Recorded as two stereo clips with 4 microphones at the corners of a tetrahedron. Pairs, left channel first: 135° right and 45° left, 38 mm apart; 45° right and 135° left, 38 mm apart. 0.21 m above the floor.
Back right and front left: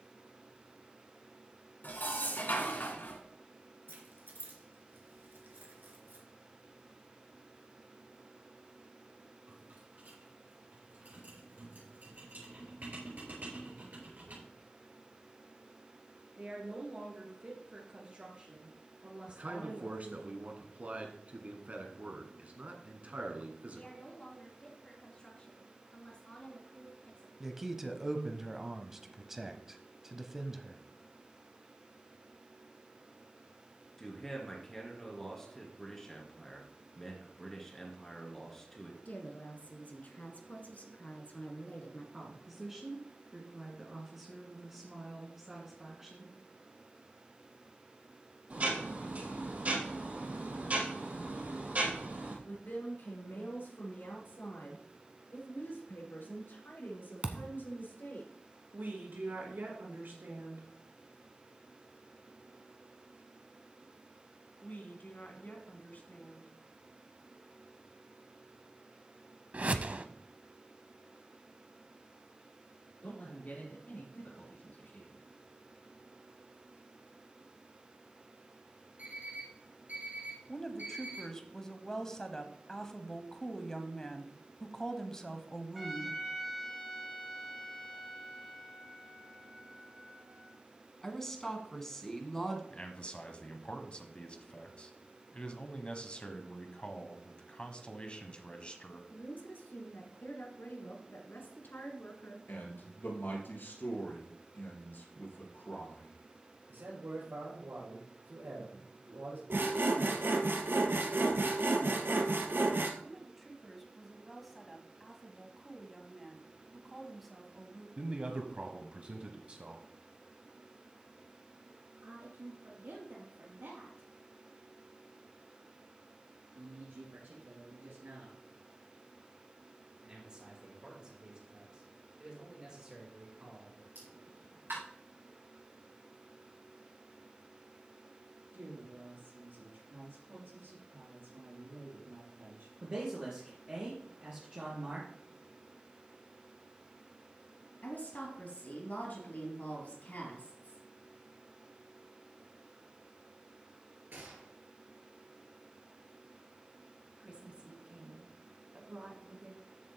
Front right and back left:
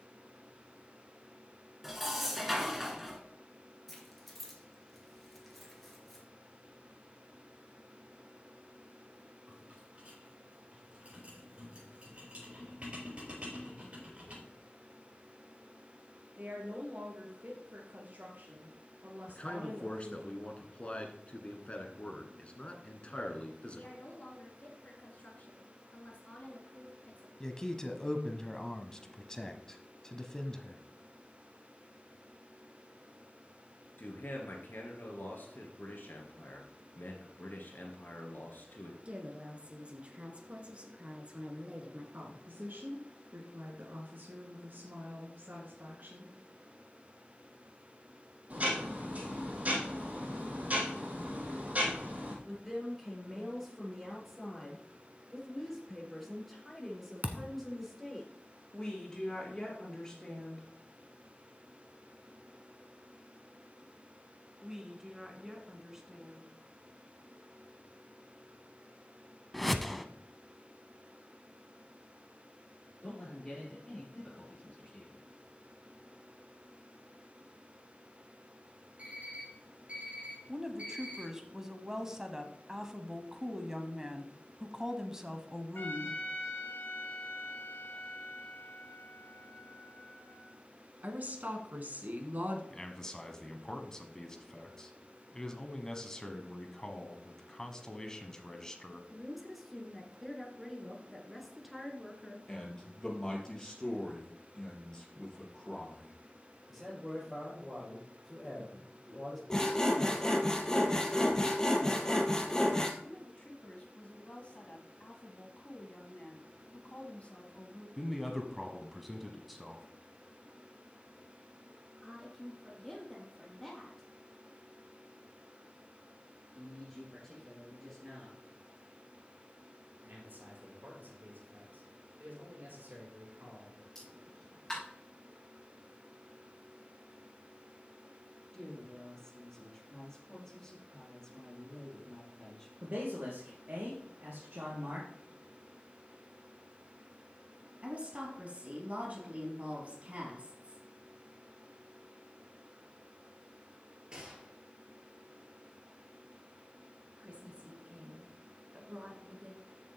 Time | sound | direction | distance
1.8 | dishes clattering | 140° right | 1.6 m
3.9 | keys jangling | 40° left | 3 m
9.5 | a rattle | 80° left | 5.5 m
16.4 | a woman speaking | 100° left | 3 m
19.3 | a man speaking | 5° left | 1.7 m
23.7 | a woman speaking | 80° right | 3 m
27.4 | a man speaking | 15° right | 1.0 m
34.0 | a man speaking | 55° right | 3 m
39.0 | a woman speaking | 170° right | 2.5 m
42.1 | a woman speaking | 120° left | 3 m
48.5 | ticking | 85° left | 6 m
52.5 | a woman speaking | 130° right | 4.5 m
57.2 | a thud | 100° left | 1.1 m
58.7 | a woman speaking | 30° left | 4 m
64.6 | a woman speaking | 150° right | 2 m
69.5 | a whoosh | 45° left | 0.7 m
73.0 | a man speaking | 100° right | 4.5 m
79.0 | an alarm clock | 85° left | 4.5 m
80.5 | a woman speaking | straight behind | 1.2 m
85.7 | a trumpet | 45° right | 4 m
91.0 | a woman speaking | 150° left | 2 m
92.7 | a man speaking | 105° right | 1.3 m
99.1 | a woman speaking | 135° right | 2.5 m
102.5 | a man speaking | 115° right | 3.5 m
106.7 | a man speaking | 50° left | 6 m
109.5 | sawing | 30° left | 1.4 m
113.0 | a woman speaking | 45° right | 1.8 m
118.0 | a man speaking | 45° left | 1.1 m
122.0 | a woman speaking | 40° left | 5.5 m
126.5 | a man speaking | 40° left | 3.5 m
130.0 | a man speaking | 110° left | 5 m
133.9 | a pop | 35° left | 4.5 m
138.5 | a woman speaking | 30° left | 4.5 m
142.8 | a man speaking | 100° left | 3 m
147.8 | a woman speaking | 170° right | 4.5 m
154.1 | a gunshot | 70° left | 2.5 m
157.2 | a woman speaking | 95° left | 2.5 m